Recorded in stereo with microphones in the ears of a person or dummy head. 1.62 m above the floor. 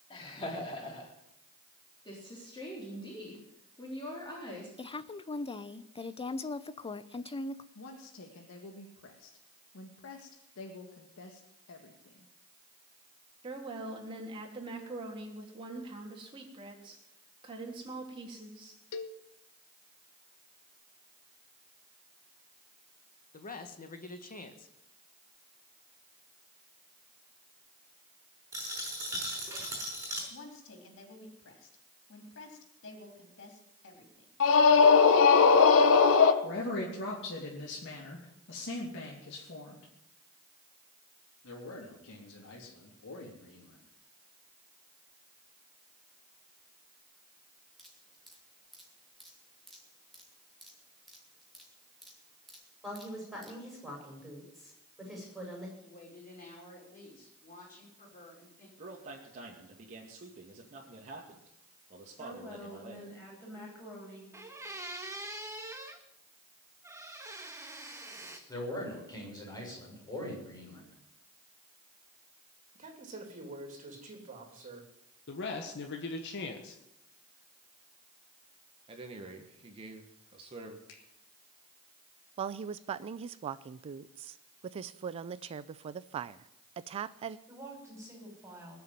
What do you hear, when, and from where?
0.1 s laughter: 25° left (ahead or behind), 5 m
2.0 s a woman speaking: 20° left (ahead or behind), 3.5 m
4.8 s a woman speaking: 25° left (ahead or behind), 0.8 m
7.8 s a woman speaking: 70° left (ahead or behind), 1.7 m
13.4 s a woman speaking: 35° right (ahead or behind), 3.5 m
18.9 s a cowbell: 65° left (ahead or behind), 1.1 m
23.3 s a man speaking: 40° left (ahead or behind), 1.6 m
28.5 s a dropped coin: 15° right (ahead or behind), 5 m
30.3 s a woman speaking: 65° left (ahead or behind), 4 m
34.4 s a scream: 70° left (ahead or behind), 1.6 m
36.4 s a man speaking: 60° left (ahead or behind), 3 m
41.4 s a man speaking: 70° left (ahead or behind), 3.5 m
47.8 s dripping: 5° right (ahead or behind), 3 m
52.8 s a woman speaking: 5° right (ahead or behind), 7.5 m
55.8 s a woman speaking: 40° left (ahead or behind), 6 m
58.8 s a man speaking: 40° right (ahead or behind), 2 m
62.2 s a woman speaking: 10° left (ahead or behind), 9 m
64.3 s a squeak: 15° right (ahead or behind), 1.6 m
68.5 s a man speaking: 15° left (ahead or behind), 6.5 m
72.8 s a man speaking: 40° right (ahead or behind), 3 m
75.3 s a man speaking: 55° left (ahead or behind), 1.6 m
78.9 s a man speaking: 35° right (ahead or behind), 1.9 m
80.9 s a finger snap: 70° left (ahead or behind), 2.5 m
82.4 s a woman speaking: 35° right (ahead or behind), 0.6 m
87.5 s a woman speaking: 15° right (ahead or behind), 6 m